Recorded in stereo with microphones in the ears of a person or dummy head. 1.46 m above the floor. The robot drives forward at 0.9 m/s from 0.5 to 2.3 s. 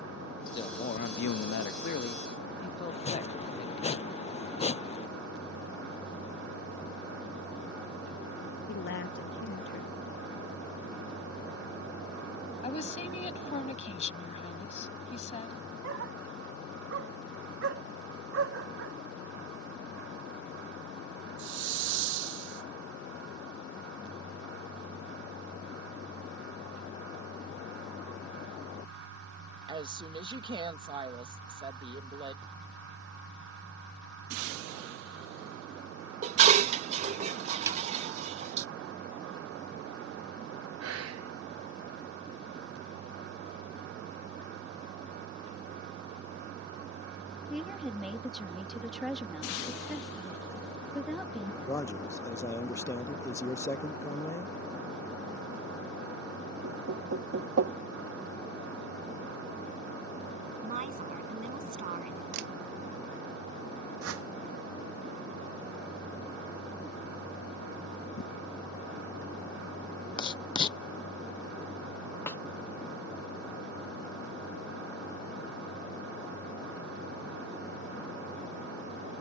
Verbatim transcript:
Still more, I'm viewing the matter clearly. Seems well checked. He laughed at the intruder. I was saving it for an occasion, Your Highness, he said. As soon as you can, Silas, said the invalid. Peter had made the journey to the treasure mountain successfully, without being... Rogers, as I understand it, is your second comrade?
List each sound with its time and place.
0.5 s a man speaking: 30° left (ahead or behind)
2.9 s chopping: 25° left (ahead or behind)
8.7 s a woman speaking: 55° left (ahead or behind)
12.6 s a woman speaking: 40° left (ahead or behind)
15.8 s a dog barking: 70° right (ahead or behind)
21.4 s a hiss: 65° right (ahead or behind)
29.7 s a woman speaking: 25° right (ahead or behind)
36.2 s dishes clattering: 35° right (ahead or behind)
37.7 s a snare drum: 15° right (ahead or behind)
40.8 s whispering: 75° right (ahead or behind)
47.5 s a woman speaking: centre (ahead or behind)
51.6 s a man speaking: 10° left (ahead or behind)
56.6 s knocking: 55° right (ahead or behind)
60.6 s a woman speaking: 45° right (ahead or behind)
62.3 s a camera shutter: 55° right (ahead or behind)
64.0 s a whoosh: 70° right (ahead or behind)
68.2 s tearing paper: 60° left (ahead or behind)
70.2 s writing: 25° left (ahead or behind)
72.3 s a snare drum: 10° left (ahead or behind)